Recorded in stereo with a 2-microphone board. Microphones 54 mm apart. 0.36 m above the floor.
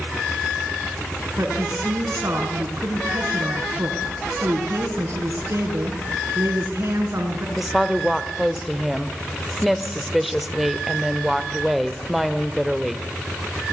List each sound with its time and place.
1.4 s a woman speaking: 60° right (ahead or behind), 4 m
7.6 s a woman speaking: centre (ahead or behind), 0.8 m